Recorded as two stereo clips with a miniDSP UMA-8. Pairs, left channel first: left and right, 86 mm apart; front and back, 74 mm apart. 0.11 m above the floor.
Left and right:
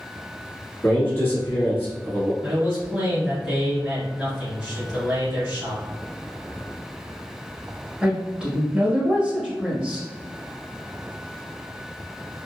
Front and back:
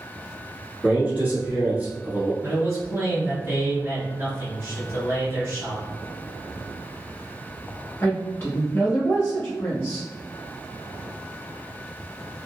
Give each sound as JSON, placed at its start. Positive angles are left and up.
{"t": 0.8, "sound": "a man speaking", "azimuth_deg": 135, "distance_m": 1.3}
{"t": 2.4, "sound": "a man speaking", "azimuth_deg": -160, "distance_m": 2.0}
{"t": 8.0, "sound": "a woman speaking", "azimuth_deg": -20, "distance_m": 1.1}